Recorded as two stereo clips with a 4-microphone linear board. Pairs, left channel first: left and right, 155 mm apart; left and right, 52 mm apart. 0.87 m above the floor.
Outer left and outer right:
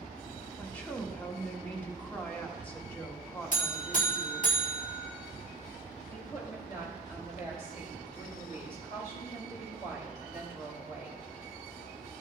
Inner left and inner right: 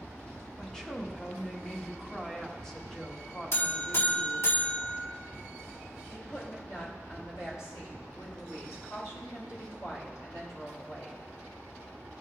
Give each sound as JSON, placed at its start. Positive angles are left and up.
{"t": 0.6, "sound": "a woman speaking", "side_deg": 10, "distance_m": 1.3}
{"t": 3.5, "sound": "a buzzer", "side_deg": 55, "distance_m": 1.7}
{"t": 6.1, "sound": "a woman speaking", "side_deg": 75, "distance_m": 4.0}